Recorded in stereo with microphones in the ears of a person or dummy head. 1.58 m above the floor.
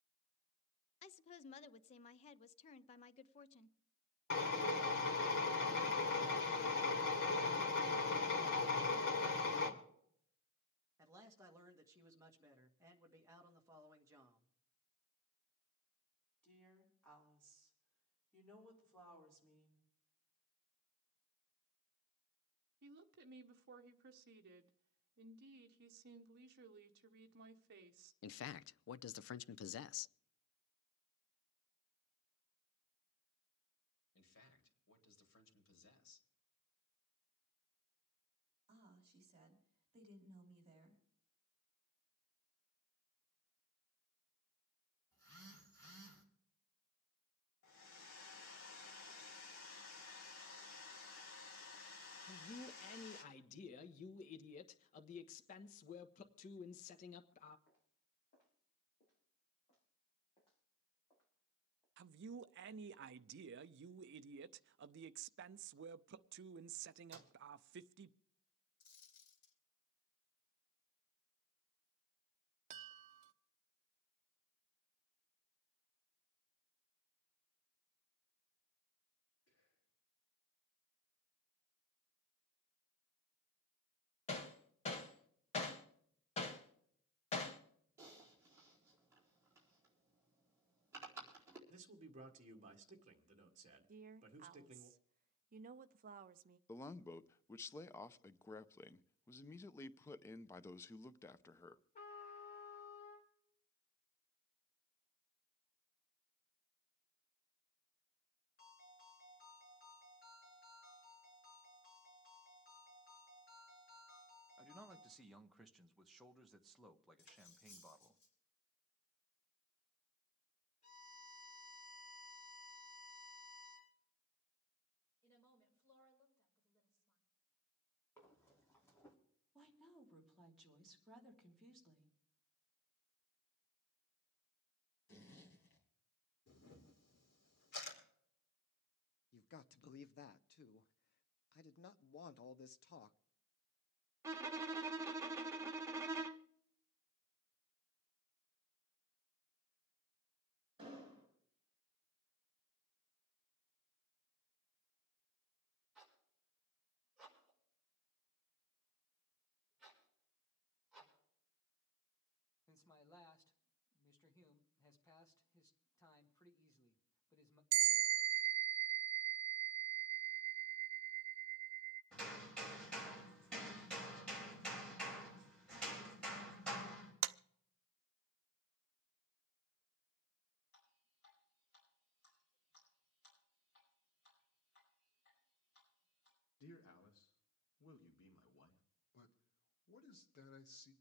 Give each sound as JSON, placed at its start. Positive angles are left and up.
{"t": 1.0, "sound": "a woman speaking", "side_deg": 40, "distance_m": 0.7}
{"t": 4.3, "sound": "a drill", "side_deg": 55, "distance_m": 2.5}
{"t": 11.0, "sound": "a man speaking", "side_deg": -15, "distance_m": 1.6}
{"t": 16.4, "sound": "a woman speaking", "side_deg": 5, "distance_m": 5.5}
{"t": 22.8, "sound": "a woman speaking", "side_deg": -55, "distance_m": 1.1}
{"t": 28.2, "sound": "a man speaking", "side_deg": 65, "distance_m": 0.5}
{"t": 34.1, "sound": "a man speaking", "side_deg": 80, "distance_m": 3.5}
{"t": 38.7, "sound": "a woman speaking", "side_deg": -35, "distance_m": 4.0}
{"t": 45.1, "sound": "a phone buzzing", "side_deg": 15, "distance_m": 3.0}
{"t": 47.6, "sound": "a hair dryer", "side_deg": 70, "distance_m": 2.0}
{"t": 52.2, "sound": "a man speaking", "side_deg": 45, "distance_m": 1.1}
{"t": 57.7, "sound": "footsteps", "side_deg": 50, "distance_m": 8.0}
{"t": 62.0, "sound": "a man speaking", "side_deg": -60, "distance_m": 0.6}
{"t": 67.1, "sound": "a microwave", "side_deg": -50, "distance_m": 1.6}
{"t": 68.8, "sound": "a dropped coin", "side_deg": 70, "distance_m": 3.5}
{"t": 72.7, "sound": "a chime", "side_deg": -45, "distance_m": 0.7}
{"t": 79.5, "sound": "whispering", "side_deg": 75, "distance_m": 5.0}
{"t": 84.3, "sound": "hammering", "side_deg": 35, "distance_m": 1.6}
{"t": 88.0, "sound": "typing on a keyboard", "side_deg": -15, "distance_m": 4.0}
{"t": 91.7, "sound": "a man speaking", "side_deg": -40, "distance_m": 1.8}
{"t": 93.9, "sound": "a woman speaking", "side_deg": -45, "distance_m": 0.6}
{"t": 96.7, "sound": "a man speaking", "side_deg": 15, "distance_m": 0.7}
{"t": 102.0, "sound": "a trumpet", "side_deg": 40, "distance_m": 3.0}
{"t": 108.6, "sound": "a ringtone", "side_deg": 45, "distance_m": 7.5}
{"t": 114.6, "sound": "a man speaking", "side_deg": -5, "distance_m": 1.0}
{"t": 117.2, "sound": "cutlery clinking", "side_deg": 70, "distance_m": 6.5}
{"t": 120.8, "sound": "a violin", "side_deg": 40, "distance_m": 7.0}
{"t": 125.2, "sound": "a woman speaking", "side_deg": 10, "distance_m": 5.0}
{"t": 128.2, "sound": "breathing", "side_deg": 10, "distance_m": 2.5}
{"t": 129.6, "sound": "a woman speaking", "side_deg": 0, "distance_m": 3.5}
{"t": 135.1, "sound": "a zipper", "side_deg": 65, "distance_m": 3.5}
{"t": 136.5, "sound": "a camera shutter", "side_deg": 60, "distance_m": 4.0}
{"t": 139.3, "sound": "a man speaking", "side_deg": 50, "distance_m": 0.6}
{"t": 144.2, "sound": "a violin", "side_deg": -15, "distance_m": 0.7}
{"t": 150.8, "sound": "an explosion", "side_deg": -30, "distance_m": 6.0}
{"t": 155.9, "sound": "a zipper", "side_deg": 0, "distance_m": 5.5}
{"t": 162.7, "sound": "a man speaking", "side_deg": 15, "distance_m": 1.5}
{"t": 167.7, "sound": "a bell", "side_deg": -85, "distance_m": 0.9}
{"t": 172.1, "sound": "hammering", "side_deg": 5, "distance_m": 6.0}
{"t": 177.2, "sound": "a clap", "side_deg": -75, "distance_m": 0.6}
{"t": 180.7, "sound": "dripping", "side_deg": 55, "distance_m": 9.0}
{"t": 186.6, "sound": "a man speaking", "side_deg": 75, "distance_m": 1.7}
{"t": 189.1, "sound": "a man speaking", "side_deg": 50, "distance_m": 1.5}